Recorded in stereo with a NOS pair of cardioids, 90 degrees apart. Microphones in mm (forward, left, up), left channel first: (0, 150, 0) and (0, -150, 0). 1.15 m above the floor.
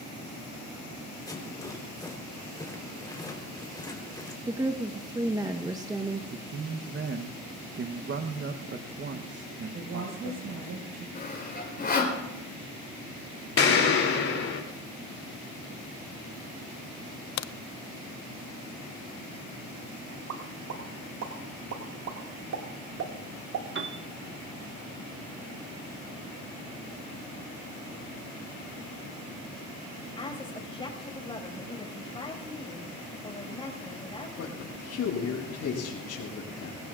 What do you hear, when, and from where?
1.3 s a rattle: 10° left, 3.5 m
4.5 s a woman speaking: 15° right, 1.1 m
6.3 s a man speaking: 40° right, 1.0 m
9.7 s a woman speaking: 60° right, 5.5 m
11.2 s sawing: 30° left, 3.5 m
13.6 s an explosion: 50° left, 3 m
17.4 s a crack: 70° left, 0.5 m
20.3 s a pop: 65° right, 2 m
23.8 s a piano: 40° right, 1.1 m
30.2 s a woman speaking: 15° left, 5.5 m
34.4 s a man speaking: 60° left, 5.5 m